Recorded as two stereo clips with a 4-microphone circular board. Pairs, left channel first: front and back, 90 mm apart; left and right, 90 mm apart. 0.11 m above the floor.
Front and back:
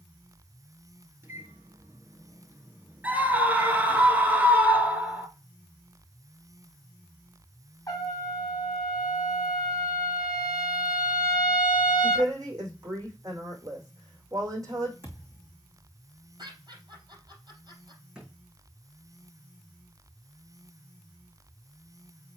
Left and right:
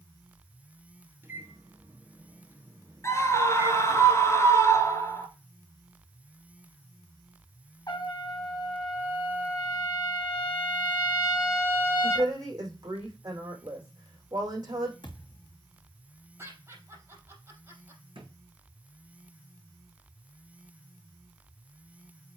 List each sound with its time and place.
1.2 s a microwave: 140° right, 1.2 m
3.0 s a scream: 120° left, 1.7 m
7.9 s a trumpet: 50° left, 3 m
12.0 s a woman speaking: 130° right, 4 m
15.0 s a thud: 60° left, 3 m
16.4 s laughter: 145° right, 3.5 m
18.1 s a drawer: 100° right, 4 m